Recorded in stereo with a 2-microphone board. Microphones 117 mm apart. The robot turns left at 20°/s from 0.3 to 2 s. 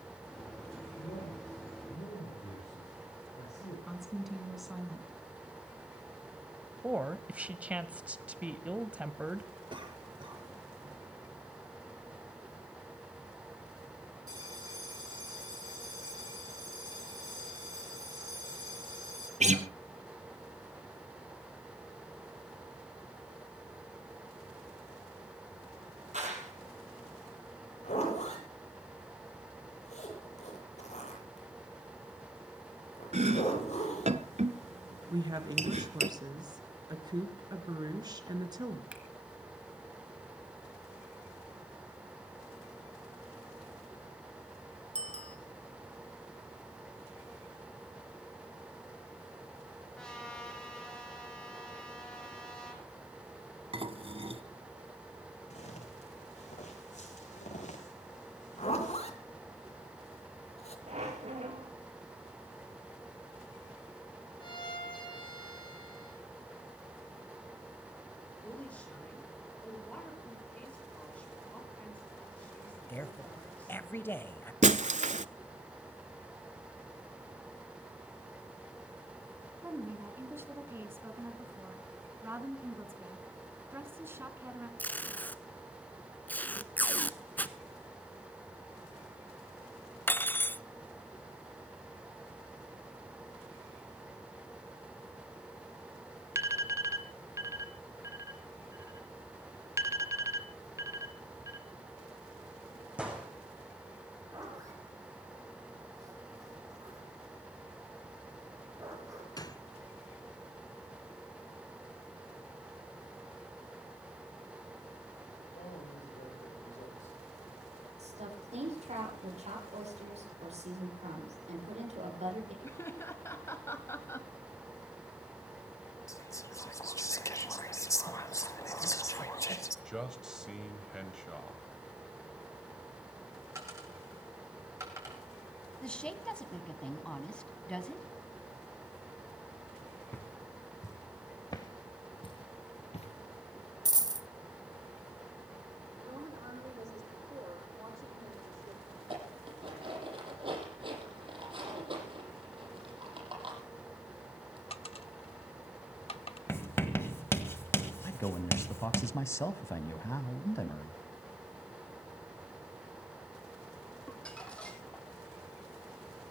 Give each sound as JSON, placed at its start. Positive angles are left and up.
{"t": 1.0, "sound": "a man speaking", "side_deg": 75, "distance_m": 8.0}
{"t": 3.9, "sound": "a woman speaking", "side_deg": 0, "distance_m": 3.0}
{"t": 6.8, "sound": "a woman speaking", "side_deg": -10, "distance_m": 1.0}
{"t": 9.7, "sound": "a cough", "side_deg": -40, "distance_m": 7.5}
{"t": 14.3, "sound": "a bell", "side_deg": -35, "distance_m": 8.5}
{"t": 19.4, "sound": "a guitar", "side_deg": -70, "distance_m": 1.6}
{"t": 26.1, "sound": "a clap", "side_deg": -70, "distance_m": 7.0}
{"t": 27.8, "sound": "a zipper", "side_deg": 65, "distance_m": 8.0}
{"t": 33.1, "sound": "chopping", "side_deg": -65, "distance_m": 1.0}
{"t": 35.1, "sound": "a woman speaking", "side_deg": -35, "distance_m": 3.0}
{"t": 38.9, "sound": "a finger snap", "side_deg": -10, "distance_m": 3.5}
{"t": 45.0, "sound": "a bicycle bell", "side_deg": -60, "distance_m": 2.0}
{"t": 50.0, "sound": "a trumpet", "side_deg": 5, "distance_m": 5.0}
{"t": 53.7, "sound": "dishes clattering", "side_deg": -50, "distance_m": 1.3}
{"t": 55.5, "sound": "footsteps", "side_deg": 70, "distance_m": 8.0}
{"t": 58.6, "sound": "a zipper", "side_deg": 60, "distance_m": 3.0}
{"t": 60.9, "sound": "a squeak", "side_deg": -60, "distance_m": 4.0}
{"t": 64.4, "sound": "a violin", "side_deg": 40, "distance_m": 4.5}
{"t": 68.4, "sound": "a woman speaking", "side_deg": 10, "distance_m": 6.5}
{"t": 72.9, "sound": "a woman speaking", "side_deg": 15, "distance_m": 0.9}
{"t": 74.6, "sound": "breaking glass", "side_deg": -70, "distance_m": 0.6}
{"t": 79.6, "sound": "a woman speaking", "side_deg": -20, "distance_m": 2.5}
{"t": 84.8, "sound": "tape being pulled", "side_deg": 15, "distance_m": 1.0}
{"t": 90.1, "sound": "cutlery clinking", "side_deg": 15, "distance_m": 0.7}
{"t": 96.3, "sound": "an alarm", "side_deg": -25, "distance_m": 1.5}
{"t": 103.0, "sound": "a gunshot", "side_deg": -10, "distance_m": 5.5}
{"t": 104.3, "sound": "a zipper", "side_deg": -25, "distance_m": 8.5}
{"t": 109.4, "sound": "a gunshot", "side_deg": 30, "distance_m": 0.9}
{"t": 115.4, "sound": "a man speaking", "side_deg": 70, "distance_m": 9.5}
{"t": 118.0, "sound": "a woman speaking", "side_deg": -60, "distance_m": 9.0}
{"t": 122.6, "sound": "laughter", "side_deg": 20, "distance_m": 1.1}
{"t": 126.1, "sound": "whispering", "side_deg": 25, "distance_m": 1.6}
{"t": 129.8, "sound": "a man speaking", "side_deg": -5, "distance_m": 1.3}
{"t": 133.6, "sound": "a dropped coin", "side_deg": -25, "distance_m": 6.5}
{"t": 135.8, "sound": "a woman speaking", "side_deg": 10, "distance_m": 1.9}
{"t": 140.1, "sound": "footsteps", "side_deg": 15, "distance_m": 2.5}
{"t": 143.8, "sound": "a dropped coin", "side_deg": -30, "distance_m": 0.5}
{"t": 146.0, "sound": "a woman speaking", "side_deg": -35, "distance_m": 8.5}
{"t": 149.0, "sound": "dishes clattering", "side_deg": -45, "distance_m": 7.0}
{"t": 154.7, "sound": "a dropped coin", "side_deg": 50, "distance_m": 0.7}
{"t": 156.5, "sound": "writing", "side_deg": 20, "distance_m": 1.7}
{"t": 158.0, "sound": "a man speaking", "side_deg": 20, "distance_m": 1.3}
{"t": 164.1, "sound": "crumpling", "side_deg": 10, "distance_m": 4.0}